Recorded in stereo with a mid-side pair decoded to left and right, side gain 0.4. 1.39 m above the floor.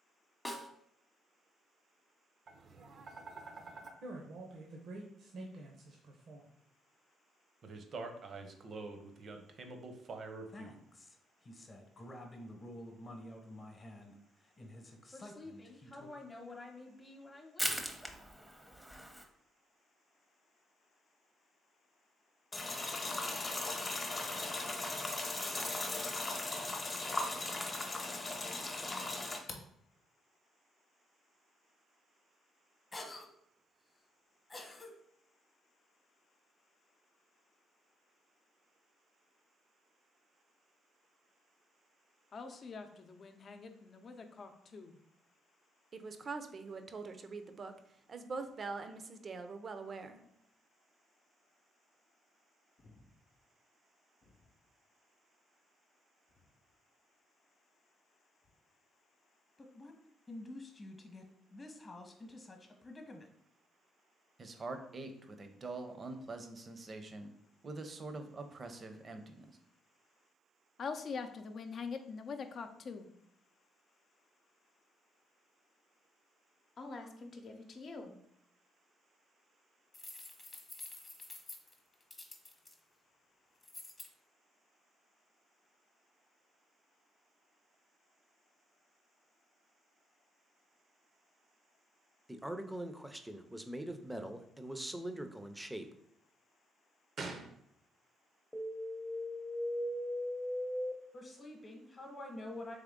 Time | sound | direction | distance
0.5 | a snare drum | 15° left | 0.8 m
2.5 | tapping | 55° right | 0.6 m
4.0 | a man speaking | 65° right | 0.7 m
7.6 | a man speaking | 55° right | 0.7 m
10.5 | a man speaking | 40° left | 1.0 m
15.1 | a woman speaking | 15° left | 0.8 m
17.6 | crushing | 5° right | 0.7 m
22.5 | boiling | 30° left | 0.9 m
29.5 | a camera shutter | 60° left | 0.8 m
32.9 | a cough | 30° left | 1.0 m
42.3 | a woman speaking | 50° left | 0.6 m
45.9 | a woman speaking | 45° right | 0.5 m
52.8 | breathing | 50° left | 0.8 m
59.6 | a woman speaking | 30° left | 1.1 m
64.4 | a man speaking | 40° right | 0.7 m
70.8 | a woman speaking | 55° left | 0.5 m
76.8 | a woman speaking | 55° left | 0.8 m
79.9 | keys jangling | 30° left | 1.0 m
92.3 | a man speaking | 10° right | 0.5 m
97.2 | a gunshot | 55° right | 0.6 m
98.5 | an alarm | 15° left | 0.8 m
101.1 | a woman speaking | 30° left | 1.0 m